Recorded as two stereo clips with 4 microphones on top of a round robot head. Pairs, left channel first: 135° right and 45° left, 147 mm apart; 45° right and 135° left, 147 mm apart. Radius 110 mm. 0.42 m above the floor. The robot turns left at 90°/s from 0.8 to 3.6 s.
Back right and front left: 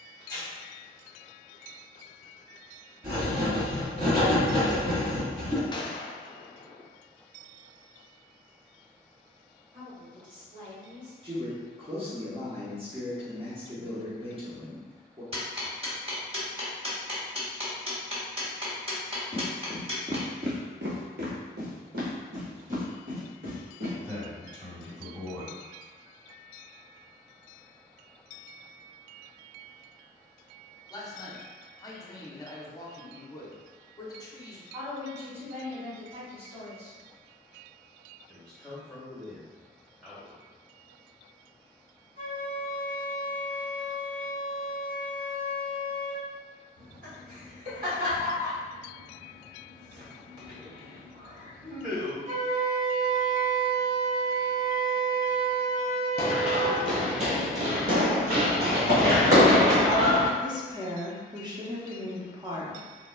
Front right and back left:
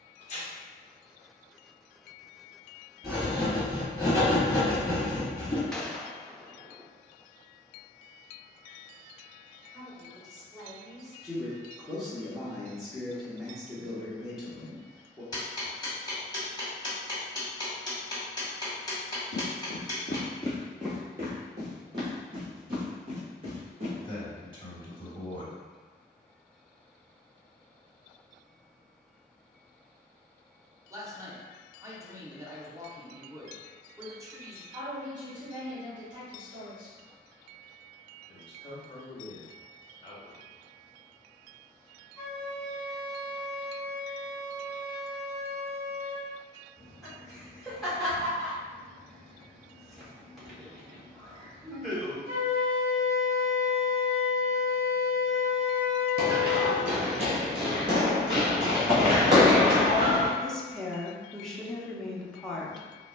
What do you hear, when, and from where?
0.2 s tearing paper: 75° right, 1.6 m
3.0 s writing: 70° left, 1.5 m; by 5.6 s 20° left, 1.5 m
5.7 s a gunshot: 125° right, 0.6 m
9.7 s a woman speaking: 45° left, 1.8 m
11.2 s a man speaking: 45° left, 1.0 m
15.3 s ticking: 10° left, 1.8 m
19.3 s footsteps: 60° right, 0.8 m; by 23.9 s 85° left, 2.5 m
24.0 s a man speaking: straight ahead, 1.6 m
30.9 s a man speaking: 175° right, 0.9 m
34.7 s a woman speaking: 80° left, 1.8 m
38.3 s a man speaking: 50° right, 0.9 m
42.2 s a flute: 5° right, 1.0 m
46.8 s laughter: 45° left, 1.9 m
52.3 s a flute: 85° left, 0.9 m
56.2 s running footsteps: 150° left, 0.5 m; by 60.3 s 60° left, 2.5 m
60.4 s a woman speaking: 40° left, 0.8 m